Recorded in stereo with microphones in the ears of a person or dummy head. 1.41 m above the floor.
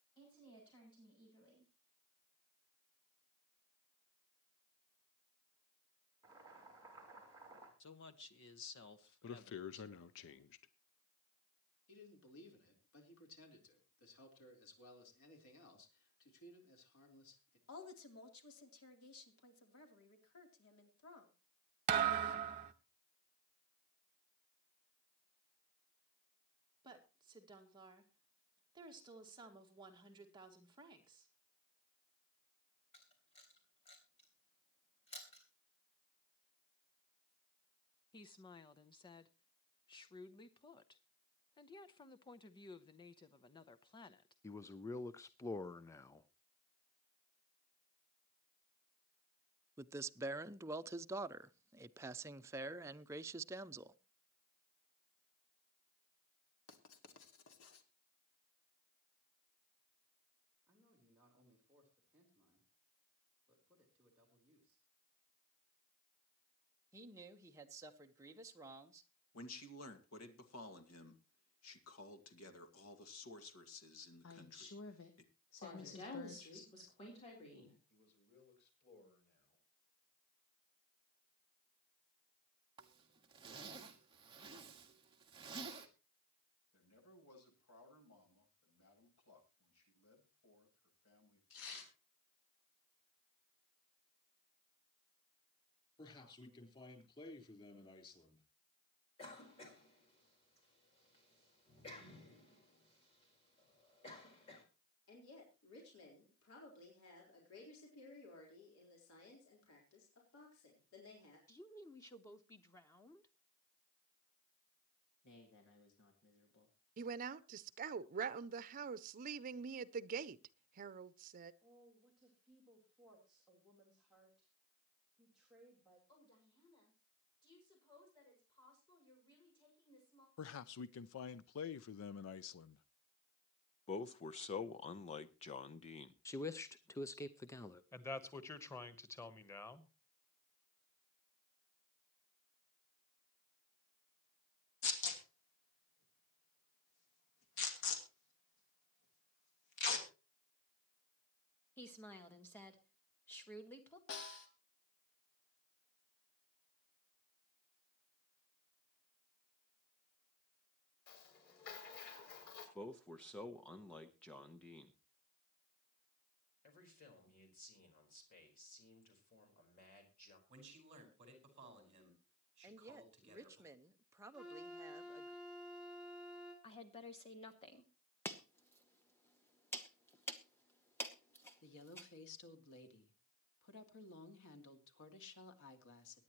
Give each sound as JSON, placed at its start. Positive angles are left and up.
{"t": 0.1, "sound": "a woman speaking", "side_deg": 20, "distance_m": 9.5}
{"t": 6.2, "sound": "boiling", "side_deg": -20, "distance_m": 5.0}
{"t": 7.8, "sound": "a man speaking", "side_deg": 70, "distance_m": 1.5}
{"t": 9.2, "sound": "a man speaking", "side_deg": 70, "distance_m": 0.7}
{"t": 11.9, "sound": "a man speaking", "side_deg": 75, "distance_m": 4.0}
{"t": 17.7, "sound": "a woman speaking", "side_deg": 85, "distance_m": 3.5}
{"t": 21.9, "sound": "a thud", "side_deg": -30, "distance_m": 0.7}
{"t": 26.8, "sound": "a woman speaking", "side_deg": -25, "distance_m": 2.0}
{"t": 32.9, "sound": "a camera shutter", "side_deg": 35, "distance_m": 3.5}
{"t": 38.1, "sound": "a woman speaking", "side_deg": 25, "distance_m": 0.8}
{"t": 44.4, "sound": "a man speaking", "side_deg": 15, "distance_m": 0.6}
{"t": 49.8, "sound": "a man speaking", "side_deg": -15, "distance_m": 0.5}
{"t": 56.7, "sound": "writing", "side_deg": 80, "distance_m": 2.0}
{"t": 60.7, "sound": "a man speaking", "side_deg": -10, "distance_m": 4.0}
{"t": 66.9, "sound": "a man speaking", "side_deg": -20, "distance_m": 1.2}
{"t": 69.3, "sound": "a man speaking", "side_deg": 80, "distance_m": 2.0}
{"t": 74.2, "sound": "a woman speaking", "side_deg": 75, "distance_m": 1.6}
{"t": 75.6, "sound": "a woman speaking", "side_deg": 35, "distance_m": 4.0}
{"t": 77.9, "sound": "a man speaking", "side_deg": 55, "distance_m": 8.0}
{"t": 82.8, "sound": "a zipper", "side_deg": -30, "distance_m": 1.7}
{"t": 86.7, "sound": "a man speaking", "side_deg": 85, "distance_m": 10.0}
{"t": 91.5, "sound": "tearing paper", "side_deg": 75, "distance_m": 7.5}
{"t": 96.0, "sound": "a man speaking", "side_deg": 30, "distance_m": 4.0}
{"t": 99.2, "sound": "a cough", "side_deg": 30, "distance_m": 4.5}
{"t": 105.1, "sound": "a woman speaking", "side_deg": 90, "distance_m": 4.0}
{"t": 111.5, "sound": "a woman speaking", "side_deg": 15, "distance_m": 0.8}
{"t": 115.2, "sound": "a man speaking", "side_deg": 70, "distance_m": 2.0}
{"t": 117.0, "sound": "a woman speaking", "side_deg": -45, "distance_m": 0.6}
{"t": 121.6, "sound": "a woman speaking", "side_deg": 0, "distance_m": 3.5}
{"t": 126.1, "sound": "a woman speaking", "side_deg": 25, "distance_m": 6.5}
{"t": 130.4, "sound": "a man speaking", "side_deg": 80, "distance_m": 0.5}
{"t": 133.9, "sound": "a man speaking", "side_deg": 35, "distance_m": 0.9}
{"t": 136.2, "sound": "a man speaking", "side_deg": 15, "distance_m": 0.6}
{"t": 137.9, "sound": "a man speaking", "side_deg": 15, "distance_m": 1.2}
{"t": 144.8, "sound": "tearing paper", "side_deg": 65, "distance_m": 2.5}
{"t": 151.8, "sound": "a woman speaking", "side_deg": 10, "distance_m": 1.8}
{"t": 154.1, "sound": "a snare drum", "side_deg": 65, "distance_m": 2.5}
{"t": 161.1, "sound": "a rattle", "side_deg": 55, "distance_m": 7.0}
{"t": 162.8, "sound": "a man speaking", "side_deg": 5, "distance_m": 1.0}
{"t": 166.6, "sound": "a man speaking", "side_deg": 50, "distance_m": 4.5}
{"t": 170.5, "sound": "a man speaking", "side_deg": -35, "distance_m": 5.0}
{"t": 172.6, "sound": "a woman speaking", "side_deg": -15, "distance_m": 0.8}
{"t": 174.3, "sound": "a flute", "side_deg": -5, "distance_m": 5.5}
{"t": 176.6, "sound": "a woman speaking", "side_deg": 35, "distance_m": 1.6}
{"t": 178.2, "sound": "chopping", "side_deg": 15, "distance_m": 1.1}
{"t": 181.6, "sound": "a woman speaking", "side_deg": 70, "distance_m": 2.5}